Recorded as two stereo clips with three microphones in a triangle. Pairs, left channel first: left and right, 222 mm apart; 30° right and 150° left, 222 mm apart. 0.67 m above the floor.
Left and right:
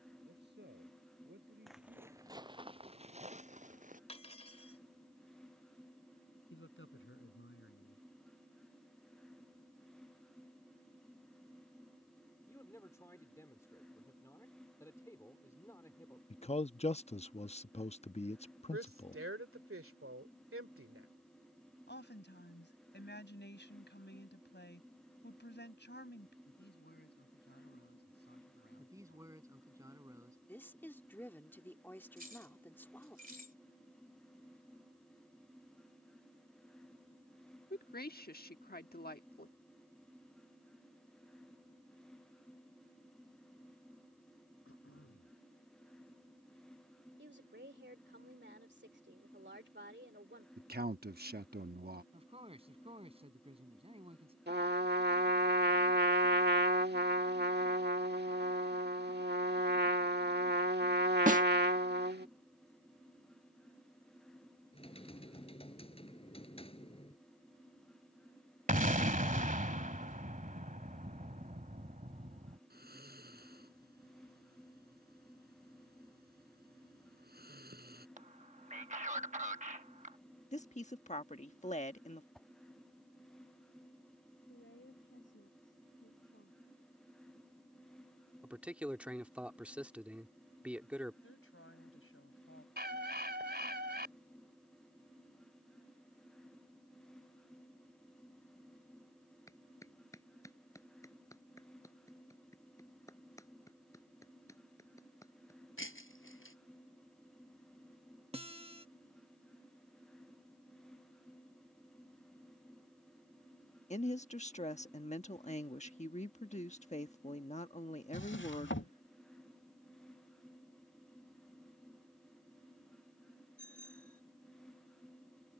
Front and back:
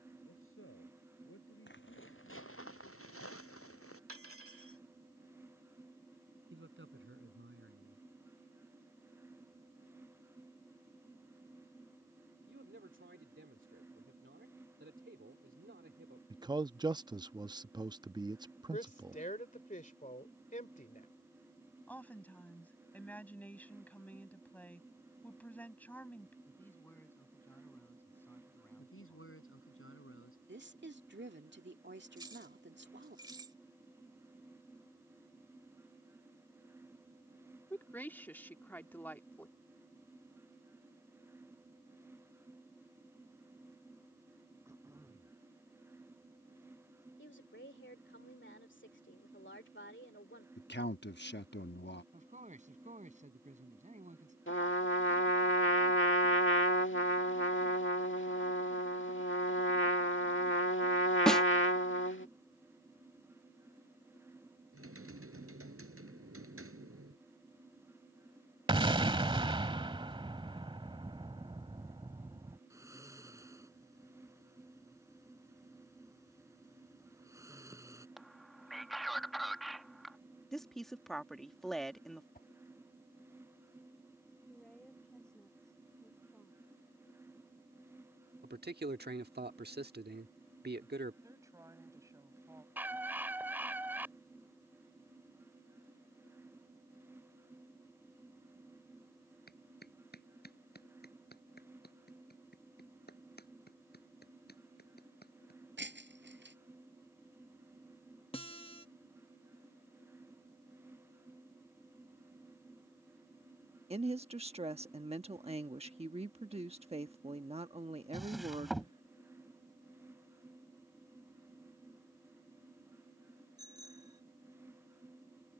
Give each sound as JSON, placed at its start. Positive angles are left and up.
{"t": 0.3, "sound": "a man speaking", "azimuth_deg": -50}
{"t": 1.7, "sound": "footsteps", "azimuth_deg": 0}
{"t": 4.1, "sound": "cutlery clinking", "azimuth_deg": 150}
{"t": 6.5, "sound": "a man speaking", "azimuth_deg": 120}
{"t": 12.5, "sound": "a man speaking", "azimuth_deg": 165}
{"t": 16.3, "sound": "a man speaking", "azimuth_deg": 100}
{"t": 18.7, "sound": "a woman speaking", "azimuth_deg": -85}
{"t": 21.9, "sound": "a woman speaking", "azimuth_deg": 55}
{"t": 26.4, "sound": "a man speaking", "azimuth_deg": 50}
{"t": 28.8, "sound": "a man speaking", "azimuth_deg": -15}
{"t": 30.5, "sound": "a woman speaking", "azimuth_deg": 170}
{"t": 32.2, "sound": "keys jangling", "azimuth_deg": -140}
{"t": 37.7, "sound": "a woman speaking", "azimuth_deg": 50}
{"t": 44.6, "sound": "throat clearing", "azimuth_deg": 75}
{"t": 47.2, "sound": "a woman speaking", "azimuth_deg": -55}
{"t": 50.6, "sound": "a man speaking", "azimuth_deg": -55}
{"t": 52.1, "sound": "a man speaking", "azimuth_deg": -155}
{"t": 54.5, "sound": "a trumpet", "azimuth_deg": -50}
{"t": 61.3, "sound": "a snare drum", "azimuth_deg": -115}
{"t": 64.7, "sound": "typing on a keyboard", "azimuth_deg": 155}
{"t": 68.7, "sound": "an explosion", "azimuth_deg": -140}
{"t": 72.7, "sound": "snoring", "azimuth_deg": -135}
{"t": 78.2, "sound": "a man speaking", "azimuth_deg": -120}
{"t": 80.5, "sound": "a woman speaking", "azimuth_deg": 55}
{"t": 82.3, "sound": "a whoosh", "azimuth_deg": 5}
{"t": 84.5, "sound": "a woman speaking", "azimuth_deg": 55}
{"t": 88.4, "sound": "a man speaking", "azimuth_deg": -175}
{"t": 91.2, "sound": "a woman speaking", "azimuth_deg": 75}
{"t": 92.8, "sound": "a scream", "azimuth_deg": -130}
{"t": 99.5, "sound": "a clap", "azimuth_deg": 15}
{"t": 105.8, "sound": "breaking glass", "azimuth_deg": 115}
{"t": 108.3, "sound": "a guitar", "azimuth_deg": -65}
{"t": 113.9, "sound": "a woman speaking", "azimuth_deg": 115}
{"t": 118.1, "sound": "a drawer", "azimuth_deg": 60}
{"t": 123.6, "sound": "a bicycle bell", "azimuth_deg": -135}